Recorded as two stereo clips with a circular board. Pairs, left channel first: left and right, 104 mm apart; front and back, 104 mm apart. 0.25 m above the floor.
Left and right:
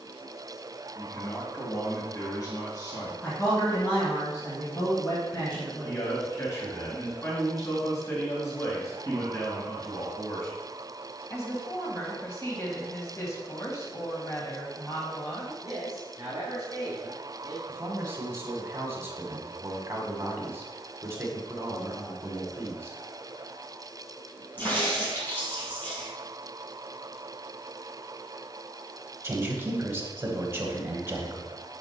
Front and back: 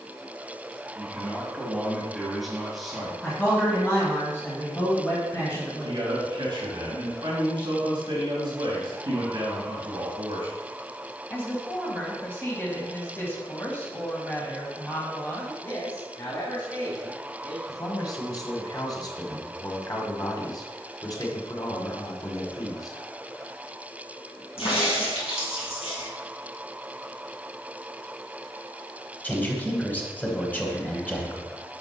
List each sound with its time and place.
0.9 s a man speaking: 90° left, 1.9 m
3.2 s a man speaking: 55° left, 1.9 m
5.8 s a man speaking: 145° left, 3 m
11.3 s a woman speaking: 55° left, 1.5 m
15.6 s a man speaking: 50° right, 2.5 m
17.7 s a man speaking: 35° right, 1.7 m
24.6 s a crack: 20° left, 3 m
29.2 s a man speaking: 50° right, 1.3 m